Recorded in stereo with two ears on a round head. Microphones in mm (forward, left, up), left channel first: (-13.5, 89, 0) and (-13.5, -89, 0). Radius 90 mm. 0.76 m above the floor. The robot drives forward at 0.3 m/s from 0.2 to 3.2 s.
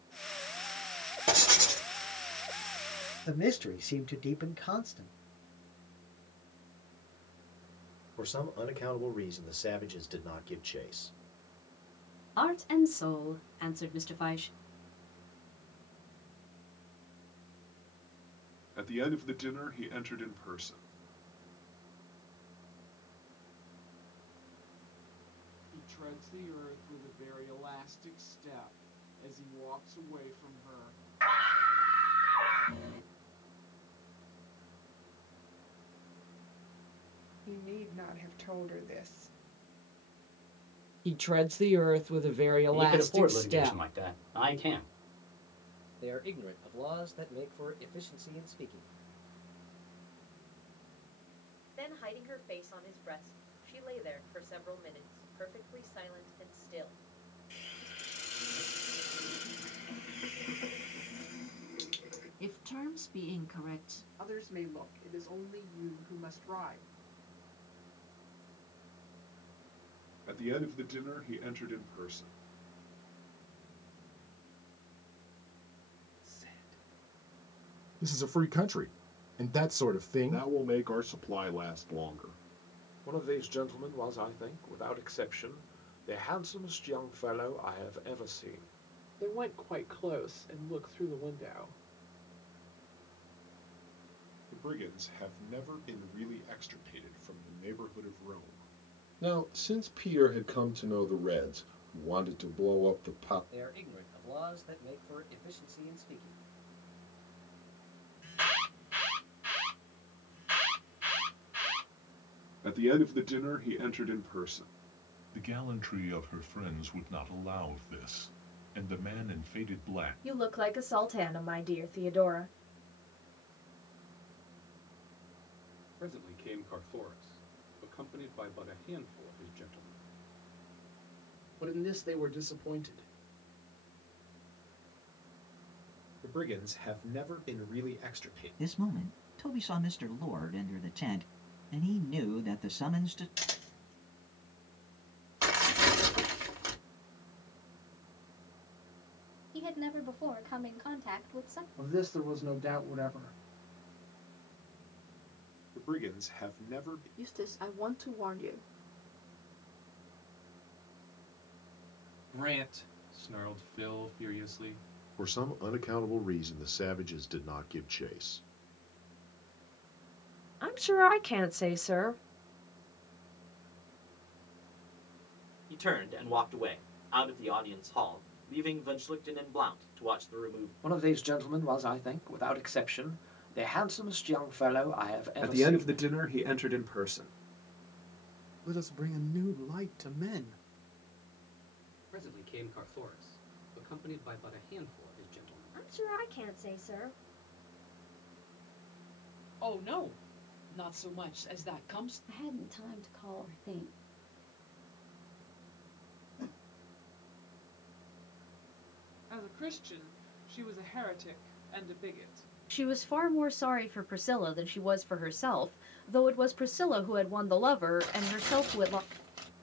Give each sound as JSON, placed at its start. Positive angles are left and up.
{"t": 1.3, "sound": "writing", "side_deg": -25, "distance_m": 1.6}
{"t": 3.3, "sound": "a man speaking", "side_deg": 50, "distance_m": 1.0}
{"t": 8.2, "sound": "a man speaking", "side_deg": 25, "distance_m": 1.2}
{"t": 12.4, "sound": "a woman speaking", "side_deg": 30, "distance_m": 1.5}
{"t": 18.8, "sound": "a man speaking", "side_deg": 0, "distance_m": 1.1}
{"t": 25.7, "sound": "a woman speaking", "side_deg": -15, "distance_m": 2.5}
{"t": 31.2, "sound": "a scream", "side_deg": -15, "distance_m": 1.7}
{"t": 37.5, "sound": "a woman speaking", "side_deg": -30, "distance_m": 0.9}
{"t": 41.0, "sound": "a woman speaking", "side_deg": -30, "distance_m": 0.5}
{"t": 42.7, "sound": "a man speaking", "side_deg": -25, "distance_m": 1.6}
{"t": 46.0, "sound": "a man speaking", "side_deg": -25, "distance_m": 0.7}
{"t": 51.8, "sound": "a woman speaking", "side_deg": 15, "distance_m": 2.0}
{"t": 57.5, "sound": "a hiss", "side_deg": 40, "distance_m": 1.1}
{"t": 62.4, "sound": "a woman speaking", "side_deg": 5, "distance_m": 0.8}
{"t": 64.2, "sound": "a woman speaking", "side_deg": -15, "distance_m": 1.7}
{"t": 70.3, "sound": "a man speaking", "side_deg": -30, "distance_m": 1.6}
{"t": 76.2, "sound": "whispering", "side_deg": -20, "distance_m": 1.4}
{"t": 78.0, "sound": "a man speaking", "side_deg": -20, "distance_m": 0.5}
{"t": 80.3, "sound": "a man speaking", "side_deg": -15, "distance_m": 0.9}
{"t": 83.1, "sound": "a man speaking", "side_deg": 15, "distance_m": 0.9}
{"t": 89.2, "sound": "a woman speaking", "side_deg": 0, "distance_m": 1.8}
{"t": 94.5, "sound": "a man speaking", "side_deg": -30, "distance_m": 0.9}
{"t": 99.2, "sound": "a man speaking", "side_deg": -30, "distance_m": 0.8}
{"t": 103.5, "sound": "a man speaking", "side_deg": -30, "distance_m": 1.0}
{"t": 108.2, "sound": "an alarm", "side_deg": -10, "distance_m": 2.0}
{"t": 112.6, "sound": "a man speaking", "side_deg": -30, "distance_m": 0.8}
{"t": 115.3, "sound": "a man speaking", "side_deg": -40, "distance_m": 0.8}
{"t": 120.2, "sound": "a woman speaking", "side_deg": -5, "distance_m": 1.6}
{"t": 126.0, "sound": "a man speaking", "side_deg": -10, "distance_m": 1.4}
{"t": 131.6, "sound": "a man speaking", "side_deg": -10, "distance_m": 1.9}
{"t": 136.2, "sound": "a man speaking", "side_deg": -30, "distance_m": 1.0}
{"t": 138.6, "sound": "a man speaking", "side_deg": -5, "distance_m": 0.5}
{"t": 143.4, "sound": "a camera shutter", "side_deg": 30, "distance_m": 1.7}
{"t": 145.4, "sound": "tearing paper", "side_deg": -15, "distance_m": 1.8}
{"t": 149.5, "sound": "a woman speaking", "side_deg": -25, "distance_m": 1.8}
{"t": 151.8, "sound": "a man speaking", "side_deg": -15, "distance_m": 1.2}
{"t": 155.8, "sound": "a man speaking", "side_deg": 15, "distance_m": 0.9}
{"t": 157.2, "sound": "a woman speaking", "side_deg": -10, "distance_m": 1.6}
{"t": 162.3, "sound": "a man speaking", "side_deg": -20, "distance_m": 2.5}
{"t": 165.2, "sound": "a man speaking", "side_deg": 20, "distance_m": 0.6}
{"t": 170.6, "sound": "a woman speaking", "side_deg": 0, "distance_m": 0.5}
{"t": 175.7, "sound": "a man speaking", "side_deg": -20, "distance_m": 1.5}
{"t": 180.8, "sound": "a man speaking", "side_deg": 5, "distance_m": 1.1}
{"t": 185.4, "sound": "a man speaking", "side_deg": -15, "distance_m": 0.7}
{"t": 188.7, "sound": "a man speaking", "side_deg": -20, "distance_m": 0.6}
{"t": 192.1, "sound": "a man speaking", "side_deg": 25, "distance_m": 2.0}
{"t": 195.7, "sound": "a woman speaking", "side_deg": 50, "distance_m": 0.7}
{"t": 199.6, "sound": "a woman speaking", "side_deg": 30, "distance_m": 1.3}
{"t": 202.3, "sound": "a woman speaking", "side_deg": -5, "distance_m": 1.2}
{"t": 206.4, "sound": "a whoosh", "side_deg": 15, "distance_m": 2.0}
{"t": 209.3, "sound": "a woman speaking", "side_deg": -20, "distance_m": 1.1}
{"t": 212.7, "sound": "a woman speaking", "side_deg": 10, "distance_m": 0.7}
{"t": 218.0, "sound": "tearing paper", "side_deg": -20, "distance_m": 1.0}